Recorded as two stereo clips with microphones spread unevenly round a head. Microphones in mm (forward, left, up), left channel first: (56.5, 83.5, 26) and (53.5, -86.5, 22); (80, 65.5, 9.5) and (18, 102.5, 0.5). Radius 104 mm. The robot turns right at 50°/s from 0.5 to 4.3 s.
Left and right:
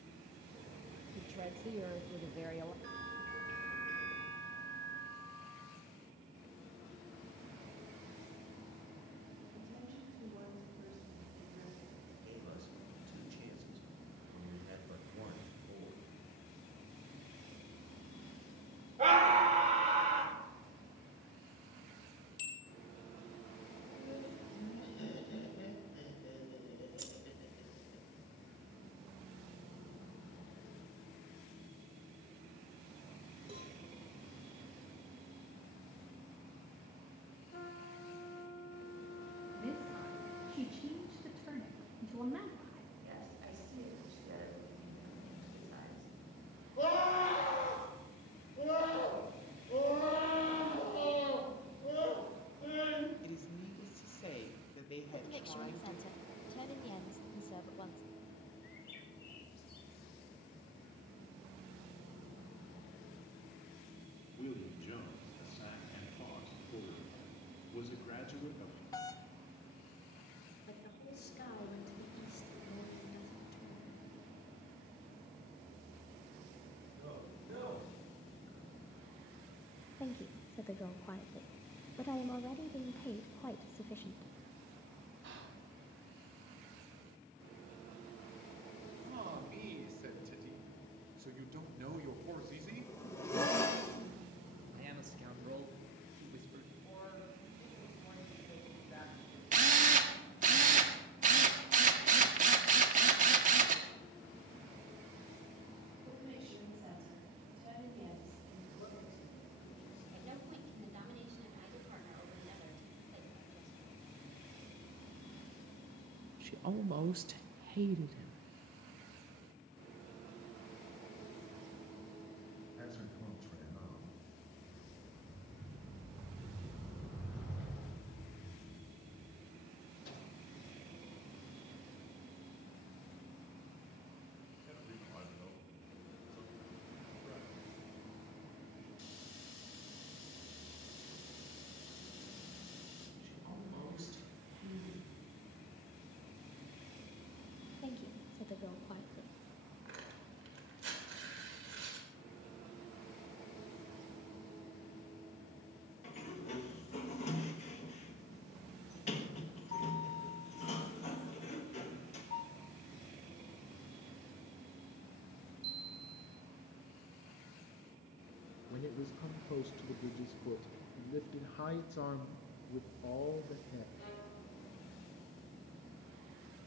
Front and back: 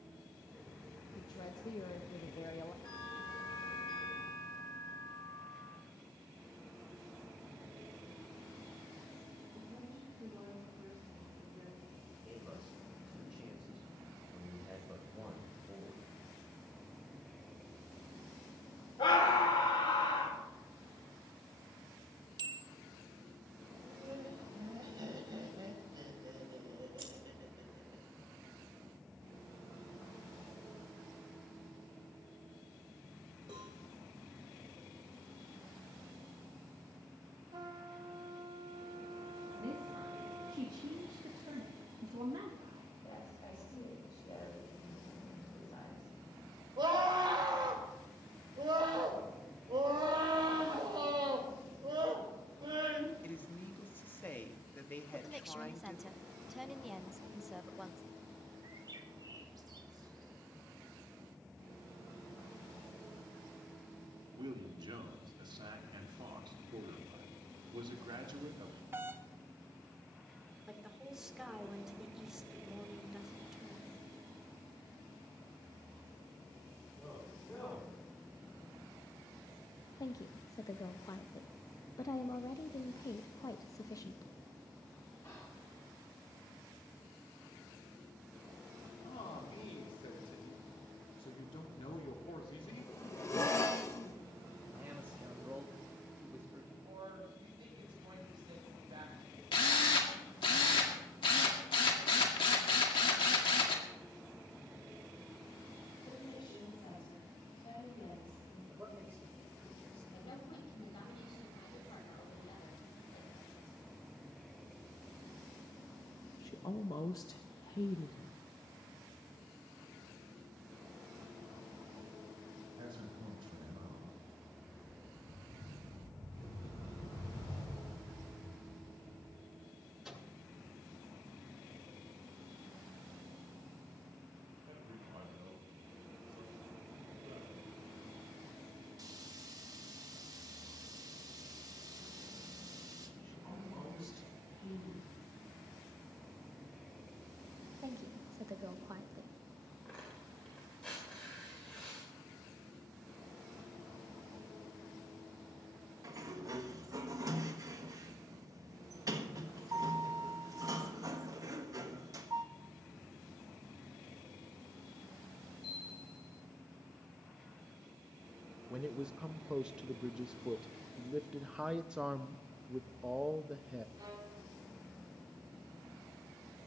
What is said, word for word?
He treads the earth with a very Attention to those persons possessing. Gave us two chances when we had but one forward. She changed the turnip into a magpie. Yes, I see it. She does. His eyes. It is needless to say that they had Put the mixture in the center, to... turn in the ends, and serve at once. William Jones, a Sack and Fox prototype, was a graduate of... Like the whole sky went to the east, the morning doesn't turn. No, no! Thank you, said the girl quietly, but I am already being paid quite sufficient. Ah, me, said Titty. So you don't know your horse easy? I am a scoundrel, she whispered. Or you think it's going to send you back to... Put the mixture in the center, turn in the ends, and... What makes you different creatures? At no point can the domination of either partner over the other take the place of adjustment. She almost hated him. Hasn't come now. Katerina, I don't know. Something. Grab it. She almost hated him. Thank you, said the girl quietly. When it was come close to the bridge's foot, it lifted high its arm with all the heck.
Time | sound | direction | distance
1.1 | a woman speaking | 65° right | 0.9 m
2.8 | a bell | 95° right | 9 m
9.5 | a woman speaking | 140° right | 3.5 m
12.1 | a man speaking | 125° right | 3.5 m
19.0 | a scream | 45° right | 6 m
22.4 | a bell | 140° left | 1.4 m
23.7 | laughter | 125° left | 4.5 m
27.0 | scissors | 165° right | 1.4 m
33.5 | a cowbell | 155° right | 3.5 m
37.5 | a trumpet | 140° left | 2.5 m
39.5 | a woman speaking | 175° right | 1.8 m
43.0 | a woman speaking | 85° right | 5.5 m
46.8 | a scream | 145° left | 5 m
53.2 | a woman speaking | 35° left | 2 m
55.1 | a woman speaking | 80° left | 0.9 m
58.6 | a bird | 130° left | 2 m
64.4 | a man speaking | 150° left | 2.5 m
68.9 | a doorbell | 145° left | 0.8 m
70.7 | a woman speaking | 65° left | 3.5 m
77.0 | a man speaking | 110° right | 8.5 m
80.0 | a woman speaking | 10° left | 0.8 m
85.2 | whispering | 105° right | 2.5 m
89.0 | a man speaking | 60° right | 2 m
92.6 | a zipper | 15° left | 2.5 m
94.7 | a man speaking | 140° right | 1.5 m
96.8 | a woman speaking | 165° left | 5.5 m
99.5 | a drill | 50° right | 2 m
106.0 | a woman speaking | 40° right | 8 m
108.7 | a man speaking | 85° left | 4.5 m
110.1 | a woman speaking | 45° right | 5.5 m
116.4 | a woman speaking | 80° right | 0.5 m
122.8 | a man speaking | 175° left | 3.5 m
124.5 | a rattle | 15° right | 9 m
130.0 | a microwave | 65° left | 8.5 m
134.6 | a man speaking | 175° left | 3 m
139.0 | frying | 120° left | 3 m
143.2 | a woman speaking | 115° right | 7.5 m
147.8 | a woman speaking | 140° left | 1.1 m
149.8 | tearing paper | 115° right | 3.5 m
156.0 | a sliding door | 135° left | 1.5 m
165.6 | a chime | 85° right | 9.5 m
168.7 | a man speaking | 70° left | 0.6 m
173.9 | a violin | 125° left | 3 m